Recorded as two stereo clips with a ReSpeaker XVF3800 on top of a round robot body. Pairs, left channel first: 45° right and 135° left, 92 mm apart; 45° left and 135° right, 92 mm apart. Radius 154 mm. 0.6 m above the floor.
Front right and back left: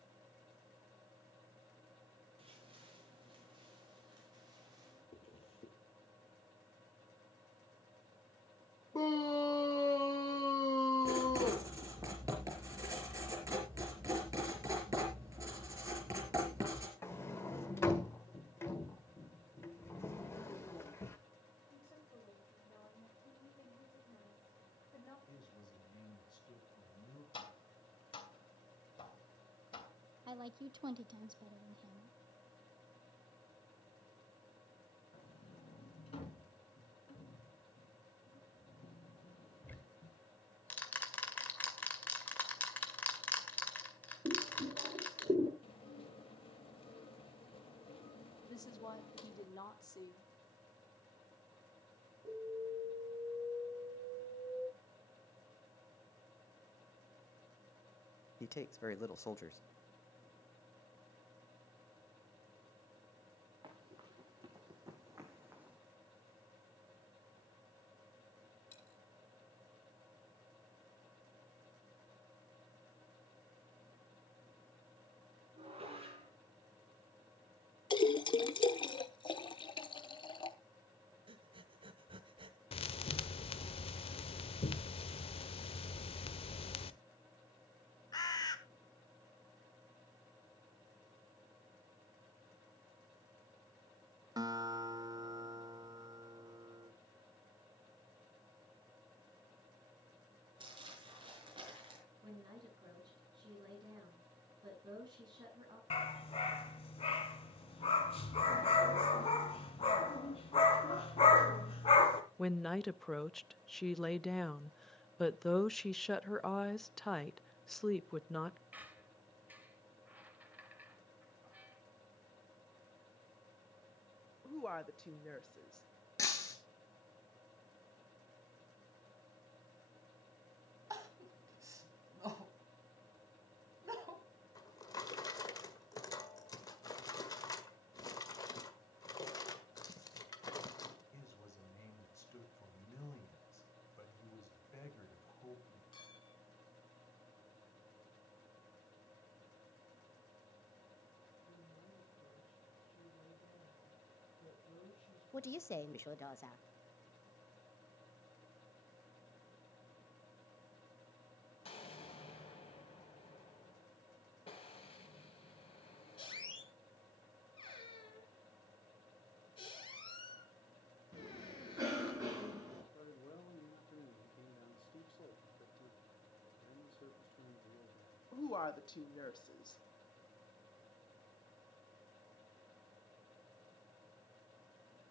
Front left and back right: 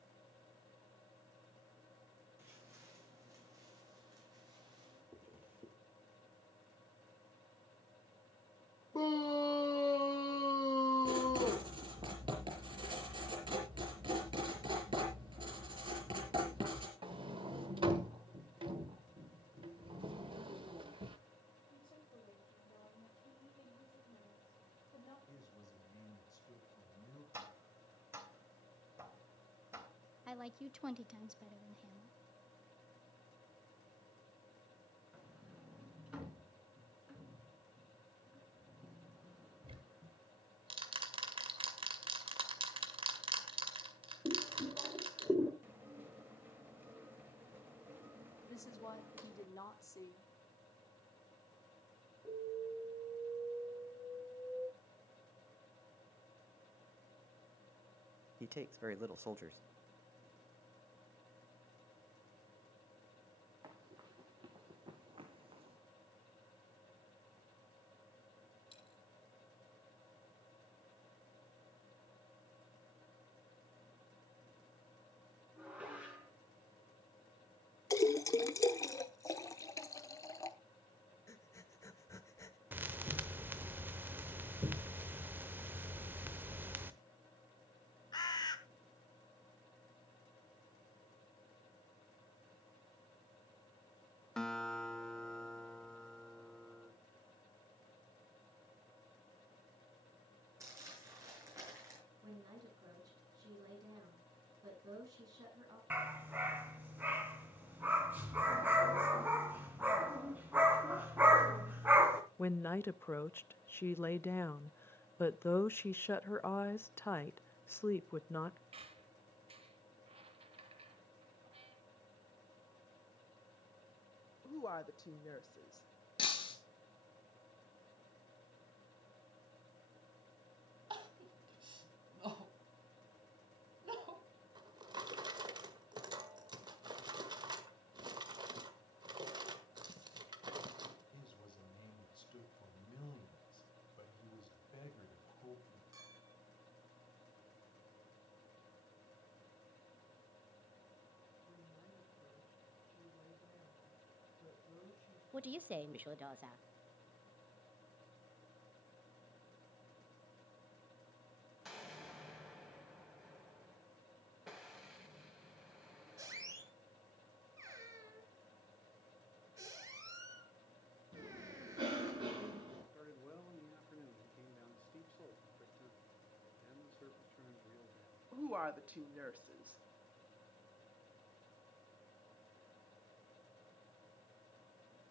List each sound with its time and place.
2.4 s footsteps: 160° left, 6.5 m; by 5.0 s 175° right, 8 m
5.1 s a zipper: 65° right, 3.5 m
8.9 s a scream: 5° left, 2 m
11.1 s writing: 170° right, 5 m
17.0 s a sliding door: 110° right, 1.8 m
21.7 s a woman speaking: 15° left, 3 m
25.3 s a man speaking: 5° right, 5.5 m
27.3 s tapping: 70° right, 3 m
30.3 s a woman speaking: 145° left, 1.0 m
35.1 s a sliding door: 55° right, 3 m
39.6 s ticking: 115° right, 2 m
44.2 s boiling: 140° left, 3.5 m
45.6 s dishes clattering: 65° right, 2.5 m
48.5 s a woman speaking: 5° right, 1.9 m
52.2 s an alarm: 160° left, 8.5 m
58.4 s a man speaking: 85° right, 0.8 m
63.6 s running footsteps: 175° left, 3.5 m; by 65.8 s 145° right, 1.5 m
68.7 s a dropped coin: 20° left, 8 m
75.6 s dishes clattering: 150° left, 5 m
77.9 s a splash: 10° right, 1.1 m
81.3 s breathing: 105° left, 1.1 m
82.7 s a thud: 65° right, 0.9 m
88.1 s a bird: straight ahead, 1.6 m
94.4 s a guitar: 125° left, 1.5 m
100.6 s crumpling: 170° left, 6.5 m
102.2 s a woman speaking: 175° left, 8.5 m
105.9 s a dog barking: 65° right, 3 m
112.4 s a woman speaking: 35° left, 0.8 m
118.7 s a squeak: 150° right, 0.9 m
124.4 s a woman speaking: 35° left, 0.8 m
126.2 s breaking glass: 15° left, 1.1 m
130.9 s crying: 170° right, 2 m
134.6 s a drawer: 95° right, 1.9 m
141.1 s a man speaking: 15° left, 3.5 m
145.9 s a clink: 85° right, 3.5 m
151.5 s a woman speaking: 35° right, 6 m
155.3 s a woman speaking: 80° right, 0.9 m
161.7 s an explosion: 45° right, 4.5 m
166.2 s a squeak: 75° right, 3 m
171.1 s a cough: 170° right, 9 m
172.9 s a man speaking: 30° right, 1.6 m
178.3 s a woman speaking: 65° right, 1.5 m